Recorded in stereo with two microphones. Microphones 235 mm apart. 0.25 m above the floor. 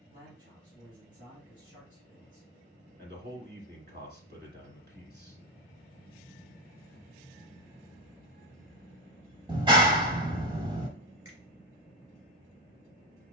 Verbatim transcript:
Lamb chops were as exotic as shark's fins. And the whole evening cost but a dime apiece.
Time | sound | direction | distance
0.1 | a man speaking | 20° right (ahead or behind) | 2 m
3.0 | a man speaking | 45° right (ahead or behind) | 1.3 m
9.5 | a clap | 20° right (ahead or behind) | 0.8 m
11.2 | a finger snap | 65° right (ahead or behind) | 3 m